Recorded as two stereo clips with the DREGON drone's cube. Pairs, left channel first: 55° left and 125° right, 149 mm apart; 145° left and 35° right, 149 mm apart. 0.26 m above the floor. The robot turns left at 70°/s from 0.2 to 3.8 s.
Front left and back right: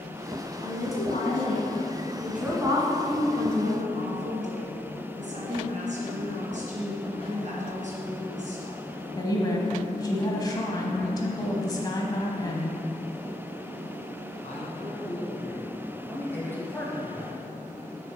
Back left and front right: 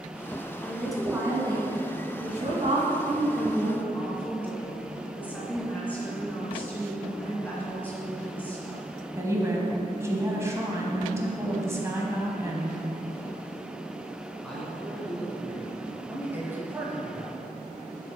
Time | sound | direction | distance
0.6 | a woman speaking | 80° left | 2.0 m
3.3 | a woman speaking | 105° right | 2 m
9.2 | a woman speaking | 20° left | 1.1 m
14.4 | a man speaking | 65° left | 2.5 m
16.1 | a man speaking | 10° left | 1.4 m